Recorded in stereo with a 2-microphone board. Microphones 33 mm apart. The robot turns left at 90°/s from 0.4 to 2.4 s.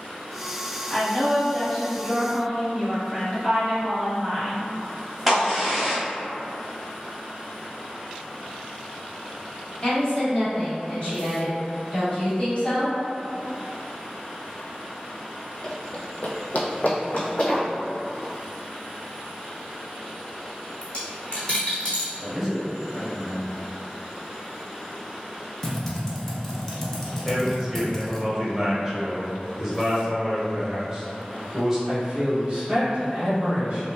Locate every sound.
0.9 s a woman speaking: 150° left, 1.5 m; by 5.9 s 15° left, 1.5 m
5.3 s a crack: centre (ahead or behind), 1.0 m
9.8 s a woman speaking: 40° left (ahead or behind), 1.4 m
15.6 s running footsteps: 25° left (ahead or behind), 0.6 m; by 17.7 s 40° left (ahead or behind), 1.3 m
20.8 s a dropped coin: 40° left (ahead or behind), 1.3 m
22.2 s a man speaking: 5° right (ahead or behind), 0.9 m
25.6 s typing on a keyboard: 10° left (ahead or behind), 0.6 m
27.2 s a man speaking: 10° right (ahead or behind), 0.9 m
31.9 s a man speaking: 25° right (ahead or behind), 1.0 m